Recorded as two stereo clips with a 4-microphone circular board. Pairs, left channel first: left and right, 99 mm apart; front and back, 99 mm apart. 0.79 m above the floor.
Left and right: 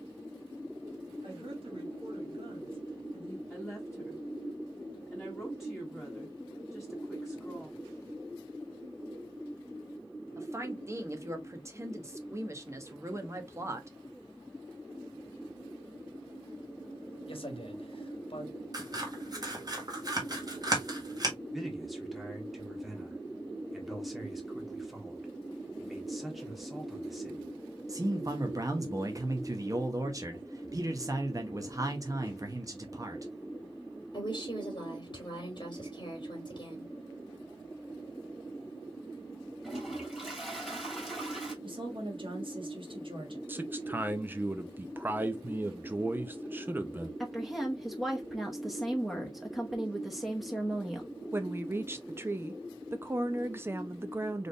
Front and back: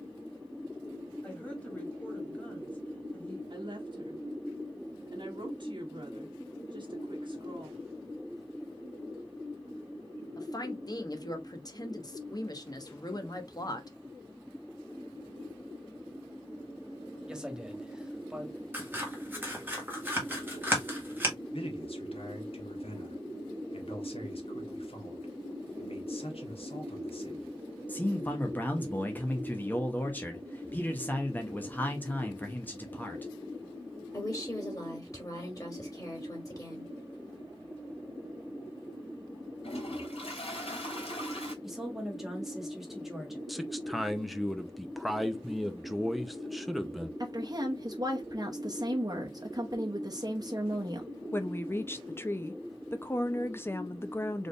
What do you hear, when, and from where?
1.2 s a woman speaking: 75° right, 2 m
3.5 s a woman speaking: straight behind, 1.2 m
10.4 s a woman speaking: 35° right, 1.0 m
17.3 s a man speaking: 95° left, 1.2 m
18.7 s scissors: 115° right, 1.4 m
21.5 s a man speaking: straight ahead, 1.4 m
27.9 s a man speaking: 60° right, 0.9 m
34.1 s a woman speaking: 55° left, 2 m
39.6 s a toilet flushing: straight ahead, 2.5 m
41.6 s a woman speaking: 95° right, 1.6 m
43.5 s a man speaking: 90° right, 0.6 m
47.2 s a woman speaking: straight behind, 0.8 m
51.3 s a woman speaking: 45° right, 0.5 m